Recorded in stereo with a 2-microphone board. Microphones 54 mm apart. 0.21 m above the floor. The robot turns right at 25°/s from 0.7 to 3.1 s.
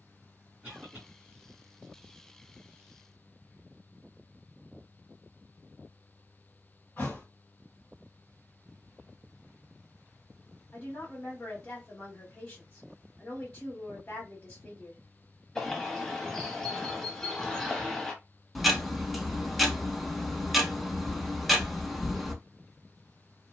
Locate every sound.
0.6 s a cough: 25° right (ahead or behind), 1.8 m
7.0 s a thud: 35° left (ahead or behind), 1.6 m
10.7 s a woman speaking: 25° left (ahead or behind), 1.3 m
15.6 s a bird: 10° left (ahead or behind), 0.7 m
18.6 s ticking: centre (ahead or behind), 0.7 m